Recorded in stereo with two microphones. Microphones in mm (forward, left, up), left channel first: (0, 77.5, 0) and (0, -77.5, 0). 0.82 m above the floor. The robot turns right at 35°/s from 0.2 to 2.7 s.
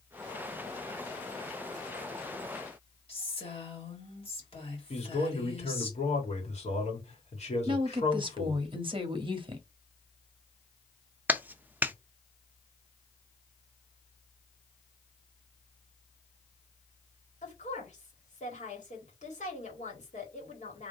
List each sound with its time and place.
3.1 s a woman speaking: 40° left (ahead or behind), 2.5 m
4.9 s a man speaking: 45° left (ahead or behind), 2 m
7.7 s a woman speaking: 35° right (ahead or behind), 1.2 m
11.3 s a clap: 10° right (ahead or behind), 0.5 m
17.4 s a woman speaking: 50° left (ahead or behind), 2 m